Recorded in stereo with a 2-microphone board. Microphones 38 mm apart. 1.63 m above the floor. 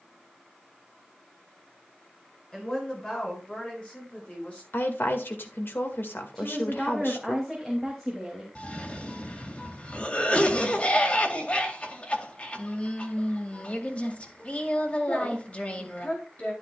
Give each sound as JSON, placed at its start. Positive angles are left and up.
{"t": 2.5, "sound": "a woman speaking", "side_deg": 20, "distance_m": 6.5}
{"t": 4.7, "sound": "a woman speaking", "side_deg": 75, "distance_m": 1.8}
{"t": 6.3, "sound": "a woman speaking", "side_deg": 15, "distance_m": 2.5}
{"t": 8.6, "sound": "a cough", "side_deg": 35, "distance_m": 2.0}
{"t": 15.1, "sound": "a woman speaking", "side_deg": 45, "distance_m": 3.0}